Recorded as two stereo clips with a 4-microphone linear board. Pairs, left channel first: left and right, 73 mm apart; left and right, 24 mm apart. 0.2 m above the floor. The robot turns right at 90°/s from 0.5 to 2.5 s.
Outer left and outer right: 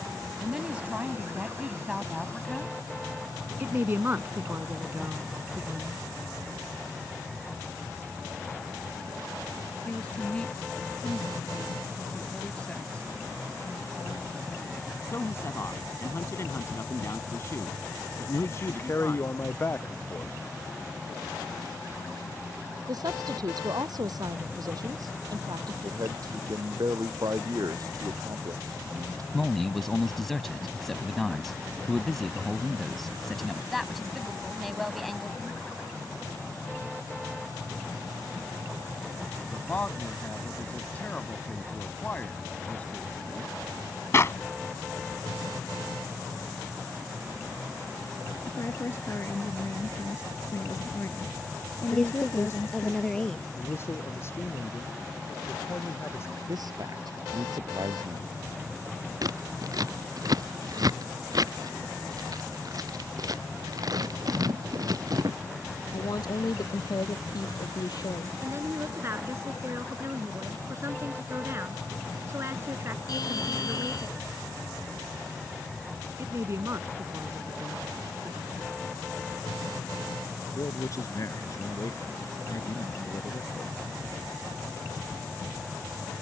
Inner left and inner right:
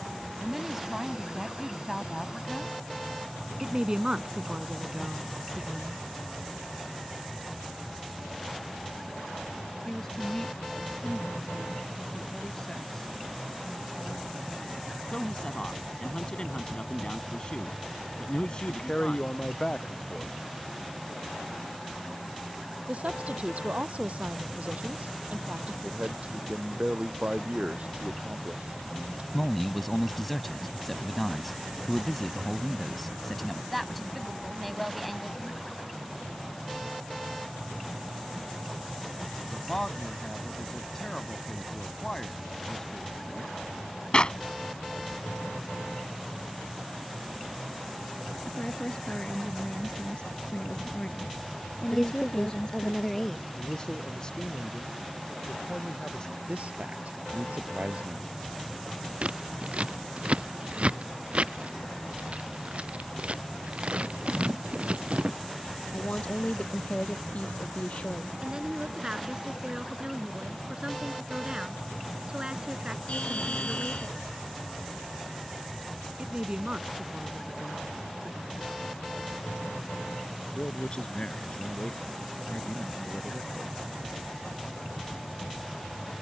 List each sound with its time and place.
0.4 s a woman speaking: 10° right (ahead or behind); by 2.8 s 10° left (ahead or behind)
3.6 s a woman speaking: 30° right (ahead or behind)
9.8 s a woman speaking: 15° left (ahead or behind)
15.1 s a man speaking: 40° left (ahead or behind)
18.5 s a man speaking: 30° left (ahead or behind)
22.9 s a woman speaking: 65° right (ahead or behind)
25.8 s a man speaking: 60° right (ahead or behind)
29.3 s a man speaking: 5° left (ahead or behind)
33.7 s a woman speaking: centre (ahead or behind)
39.5 s a man speaking: 25° left (ahead or behind)
44.1 s a clap: 40° left (ahead or behind)
48.5 s a woman speaking: 35° left (ahead or behind)
51.9 s a woman speaking: 10° left (ahead or behind)
53.5 s a man speaking: 35° left (ahead or behind)
56.5 s a man speaking: 65° right (ahead or behind)
59.2 s scissors: 55° right (ahead or behind)
65.9 s a woman speaking: 65° left (ahead or behind)
68.4 s a woman speaking: 35° right (ahead or behind)
73.1 s a buzzer: 65° left (ahead or behind)
76.2 s a woman speaking: 40° right (ahead or behind)
80.5 s a man speaking: 50° left (ahead or behind)